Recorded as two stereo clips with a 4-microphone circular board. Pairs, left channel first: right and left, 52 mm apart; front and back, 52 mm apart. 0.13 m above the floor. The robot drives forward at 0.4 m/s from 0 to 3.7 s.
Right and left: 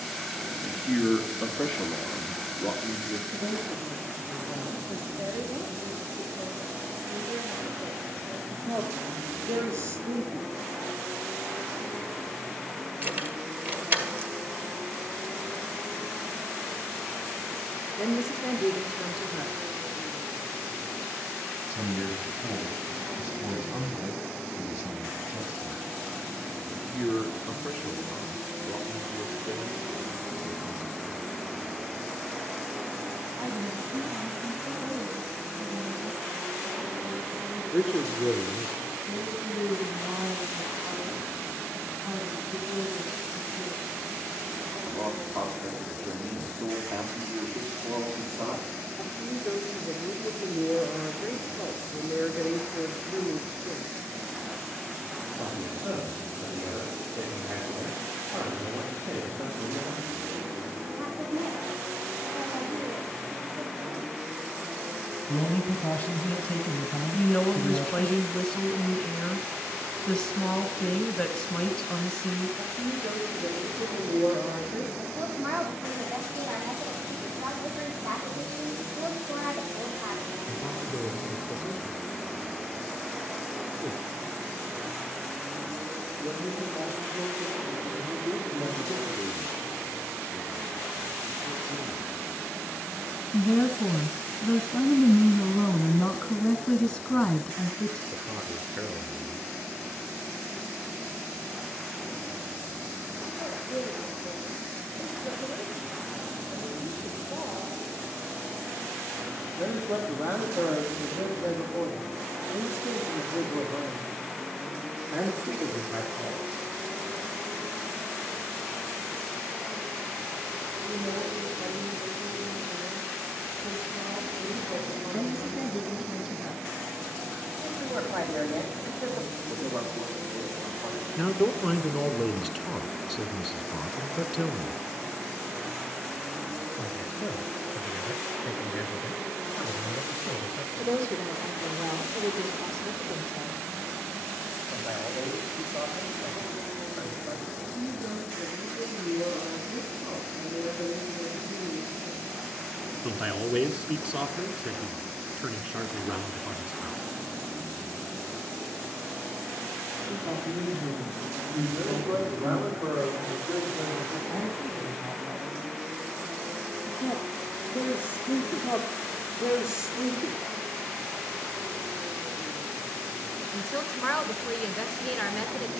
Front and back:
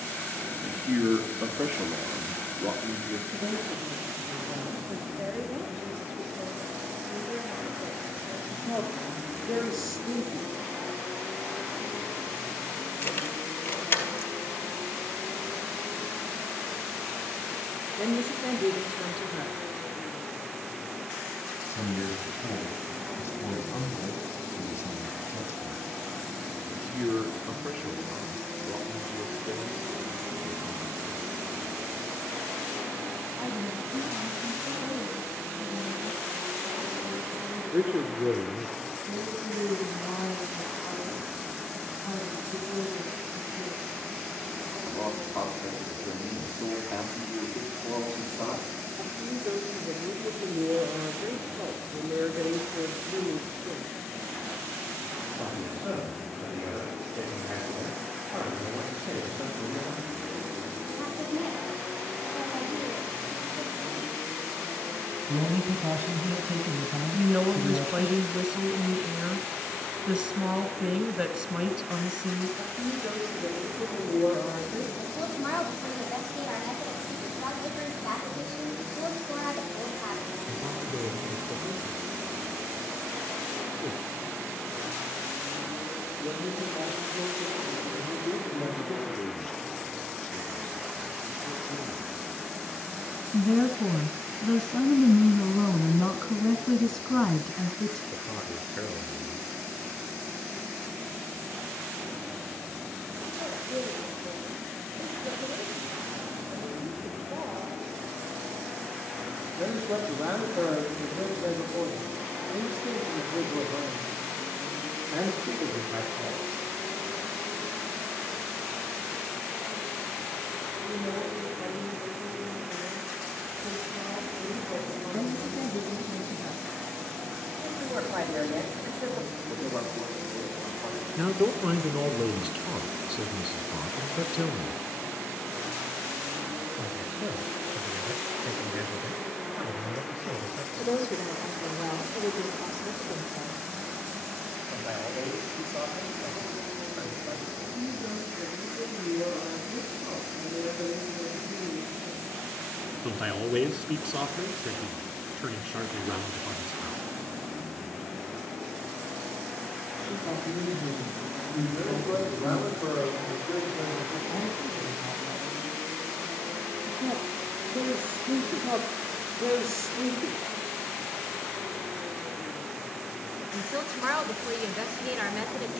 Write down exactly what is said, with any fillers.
hear a fresh alarm. Walk me through. Well, very sleepy. Then Missus Van Degen turned to her. Some years before, Lord Uncle, who was on the platform, hear a fresh alarm. Walk me to a steady state. Richard Williams lost prospect of journey, still passenger six twelve inside. Actually, those who have moved with the Moor are very close when they're getting towards Blooming Spring. Lucky and so, said the other, taking hands with him. I don't know what to say, especially about this thing. Have to admit, what I hear sounds good for me. The only precautions we have taken is how... You know of this biting whistle in the air? This small thing that smites unseen. Actually, those who have moved with the Moor are very close. Until tomorrow, before you investigate our method of treating drug liquors, fabrication, forged chloride, and forged powder. The possibility of sedition. Eight. The only precautions we have taken is how... How did the investigators find Satan's deposit? What did? Therefore, the sun and the moon alone are not correctly described as the... T the pot was paralleling. Our experience was, it's the coincidence. When the pieces fall... Then they swept around the curve in the twins read reporting, indistinct in his visual brain. And repeatedly by pulse. You know of this biting whistle in the air? This small thing that smites... Then Missus Van Degen turned to her. If we weren't quite there yet, here's just a little bit of work to do on part of... Now, don't mind an old lady's talk, said Missus Broughton, but tell me. Why, yes, sir, said the other, shaking hands with him. I don't know what to say to such... For those who know Arthur well, it would be impossible to think so. Don't I always see something that is very pleasant? Actually, those who have moved with the Moor are very close when they are getting towards Blooming Spring. Don't I always speak softly? Said he, turning sharply round upon his spouse. She thought he was moving. Then they swept around the curve in the twins read reporting. And repeatedly by pulse. He felt very sleepy. He felt very sleepy. Until tomorrow, before you investigate our method of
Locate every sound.
0.6 s a man speaking: straight behind, 1.9 m
3.3 s a woman speaking: 140° left, 2.5 m; by 5.0 s 145° left, 2.5 m
5.1 s a woman speaking: 125° left, 2.5 m
8.5 s a woman speaking: 90° left, 2.5 m
13.0 s keys jangling: 45° left, 1.8 m
18.0 s a woman speaking: 140° left, 1.2 m
21.7 s a man speaking: 40° left, 4.5 m
26.7 s a man speaking: 140° left, 1.6 m
33.4 s a woman speaking: 120° left, 9 m
37.7 s a man speaking: 165° left, 1.5 m
39.1 s a woman speaking: 40° left, 8 m
44.9 s a man speaking: 80° left, 7 m
49.0 s a woman speaking: 165° left, 2.5 m
55.4 s a man speaking: 110° left, 5 m
60.9 s a woman speaking: 95° left, 8 m
65.3 s a man speaking: 155° right, 3 m
67.1 s a woman speaking: 145° right, 1.4 m
72.6 s a woman speaking: 90° left, 6 m
75.0 s a woman speaking: 75° left, 5.5 m
80.5 s a man speaking: 165° left, 1.9 m
86.2 s a man speaking: 110° left, 5.5 m
88.0 s a man speaking: 80° left, 2 m
93.3 s a woman speaking: 60° right, 1.1 m
98.1 s a man speaking: 60° left, 1.4 m
103.4 s a woman speaking: 135° left, 3 m
109.6 s a man speaking: 125° left, 4.5 m
115.1 s a man speaking: 140° left, 2.5 m
120.8 s a woman speaking: 105° left, 6.5 m
125.1 s a woman speaking: 15° left, 1.6 m
127.6 s a man speaking: 140° left, 6 m
129.4 s a man speaking: 90° left, 6.5 m
131.2 s a man speaking: 175° left, 1.2 m
136.8 s a man speaking: 160° right, 1.6 m
140.8 s a woman speaking: 65° left, 3.5 m
144.7 s a man speaking: 145° left, 6 m
147.6 s a woman speaking: 140° left, 7 m
153.0 s a man speaking: 130° left, 1.2 m
160.0 s a woman speaking: 75° left, 7 m
161.7 s a man speaking: 75° left, 9 m
164.3 s a man speaking: 40° left, 3.5 m
166.9 s a woman speaking: 140° right, 2.5 m
168.5 s a woman speaking: 160° left, 3.5 m
173.5 s a woman speaking: 165° right, 1.4 m